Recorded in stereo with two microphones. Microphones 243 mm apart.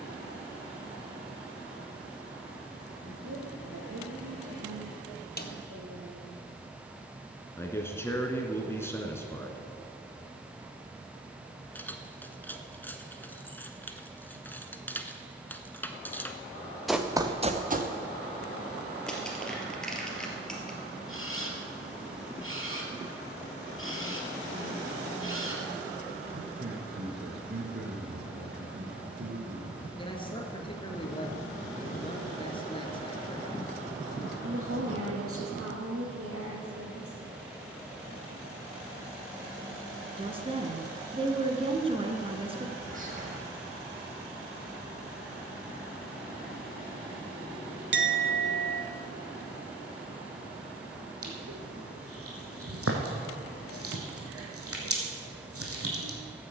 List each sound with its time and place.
3.0 s a woman speaking: 75° right (ahead or behind), 5 m
5.4 s a snare drum: 40° left (ahead or behind), 1.4 m
7.6 s a man speaking: 10° left (ahead or behind), 1.7 m
11.8 s keys jangling: 10° left (ahead or behind), 0.9 m
16.9 s running footsteps: centre (ahead or behind), 1.2 m; by 17.9 s 40° right (ahead or behind), 1.8 m
19.1 s crushing: centre (ahead or behind), 3 m
21.1 s a camera shutter: 60° left (ahead or behind), 3 m
26.3 s a man speaking: 45° right (ahead or behind), 2 m
30.0 s a man speaking: 20° left (ahead or behind), 1.9 m
34.4 s a woman speaking: 65° right (ahead or behind), 4 m
40.2 s a woman speaking: 25° right (ahead or behind), 1.5 m
42.8 s whispering: 35° right (ahead or behind), 2.5 m
47.9 s a clink: 50° right (ahead or behind), 1.1 m
51.2 s crushing: 70° right (ahead or behind), 2.5 m